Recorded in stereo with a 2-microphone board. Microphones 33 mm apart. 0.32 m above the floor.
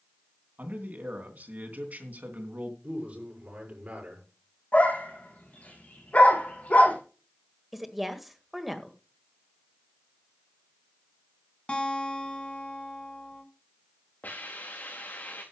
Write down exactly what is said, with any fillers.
Under the Arabs, the Egyptians had been ruled dualism of mind and matter. Is it yes or no?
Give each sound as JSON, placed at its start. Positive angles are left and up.
{"t": 0.6, "sound": "a man speaking", "side_deg": -60, "distance_m": 3.0}
{"t": 2.8, "sound": "a man speaking", "side_deg": -45, "distance_m": 7.5}
{"t": 4.7, "sound": "a dog barking", "side_deg": 45, "distance_m": 4.5}
{"t": 7.7, "sound": "a woman speaking", "side_deg": -5, "distance_m": 1.4}
{"t": 11.7, "sound": "a guitar", "side_deg": 30, "distance_m": 2.5}
{"t": 14.2, "sound": "a hiss", "side_deg": 55, "distance_m": 4.5}